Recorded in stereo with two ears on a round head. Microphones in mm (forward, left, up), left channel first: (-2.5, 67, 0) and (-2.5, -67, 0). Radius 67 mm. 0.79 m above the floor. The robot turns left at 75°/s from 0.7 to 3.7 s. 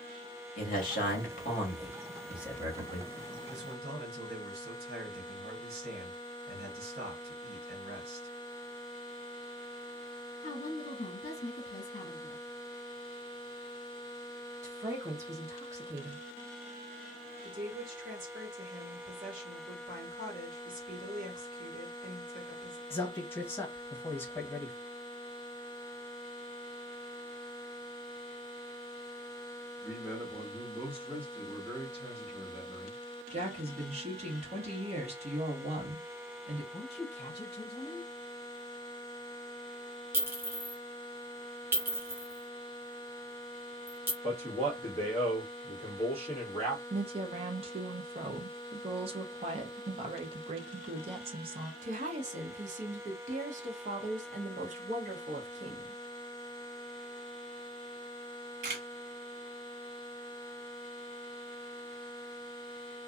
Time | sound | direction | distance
0.6 | a man speaking | 115° left | 1.4 m
3.5 | a man speaking | 70° right (ahead or behind) | 1.7 m
10.4 | a woman speaking | 45° left (ahead or behind) | 1.3 m
14.6 | a woman speaking | 20° right (ahead or behind) | 0.8 m
17.4 | a woman speaking | 60° right (ahead or behind) | 1.5 m
22.9 | a man speaking | 15° left (ahead or behind) | 1.0 m
29.8 | a man speaking | 15° right (ahead or behind) | 1.2 m
33.3 | a woman speaking | 45° right (ahead or behind) | 1.3 m
36.7 | a woman speaking | 20° left (ahead or behind) | 0.8 m
40.1 | a clink | 15° right (ahead or behind) | 0.6 m
44.2 | a man speaking | 40° right (ahead or behind) | 1.4 m
46.9 | a woman speaking | 40° right (ahead or behind) | 0.7 m
51.8 | a woman speaking | 50° right (ahead or behind) | 0.9 m
58.6 | a camera shutter | 60° right (ahead or behind) | 1.1 m